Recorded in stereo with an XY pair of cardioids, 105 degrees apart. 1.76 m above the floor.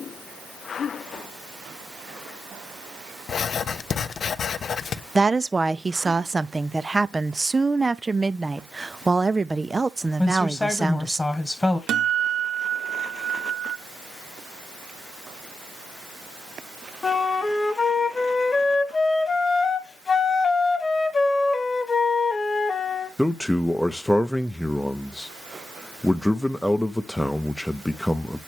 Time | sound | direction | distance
3.3 | writing | 50° left | 0.6 m
5.2 | a woman speaking | 20° right | 0.5 m
10.2 | a woman speaking | 20° left | 1.5 m
11.9 | a guitar | 65° right | 0.8 m
17.0 | a flute | 35° left | 1.3 m
23.2 | a man speaking | 5° left | 0.7 m